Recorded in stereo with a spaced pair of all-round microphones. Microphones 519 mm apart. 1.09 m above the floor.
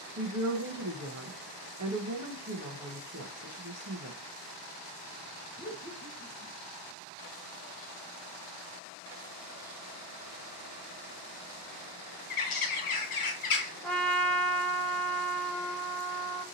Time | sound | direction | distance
0.2 | a woman speaking | 30° right (ahead or behind) | 0.7 m
5.6 | laughter | 30° left (ahead or behind) | 1.6 m
12.3 | a bird | 70° left (ahead or behind) | 0.5 m
13.8 | a trumpet | centre (ahead or behind) | 0.7 m